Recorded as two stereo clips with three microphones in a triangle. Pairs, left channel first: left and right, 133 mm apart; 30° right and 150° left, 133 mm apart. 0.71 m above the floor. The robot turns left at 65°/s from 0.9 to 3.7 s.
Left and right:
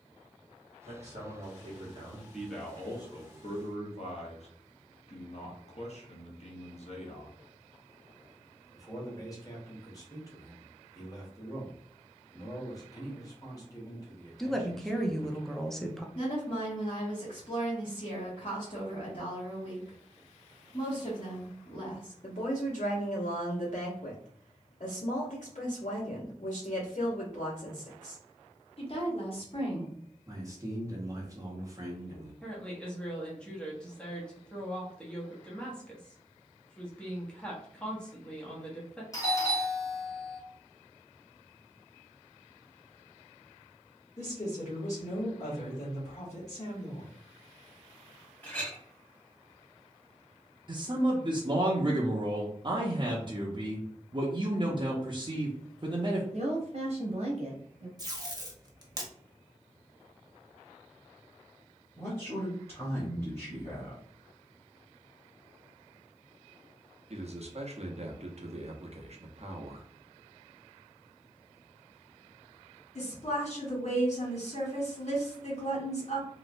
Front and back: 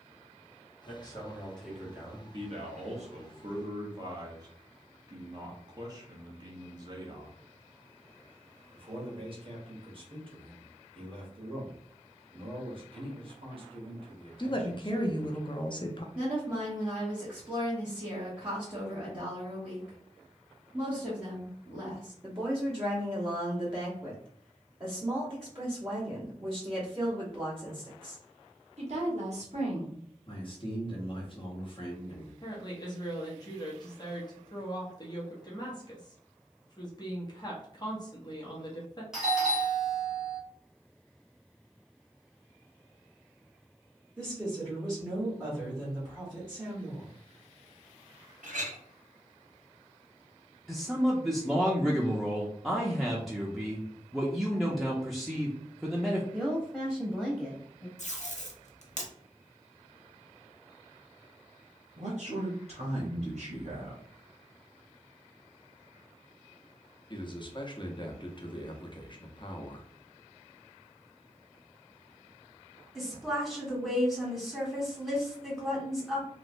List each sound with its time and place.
0.9 s a man speaking: 70° right, 1.6 m; by 2.2 s 160° right, 1.6 m
2.3 s a man speaking: 170° right, 1.1 m; by 7.3 s 100° left, 1.1 m
8.7 s a man speaking: 140° left, 1.4 m
14.4 s a woman speaking: 5° left, 0.6 m
16.1 s a woman speaking: 70° left, 1.5 m
22.2 s a woman speaking: 85° left, 1.5 m
28.8 s a woman speaking: 130° left, 1.4 m
30.3 s a man speaking: 40° right, 1.2 m
32.4 s a woman speaking: 10° left, 1.2 m
39.1 s a doorbell: 70° left, 1.3 m
44.2 s a woman speaking: 75° left, 1.6 m
48.4 s a clink: 165° left, 1.0 m
50.7 s a man speaking: 120° right, 0.6 m
56.3 s a woman speaking: 110° right, 1.0 m
58.0 s tape being pulled: 30° right, 0.8 m
62.0 s a man speaking: 155° left, 1.2 m
67.1 s a man speaking: 75° right, 0.8 m
73.0 s a woman speaking: 65° left, 1.6 m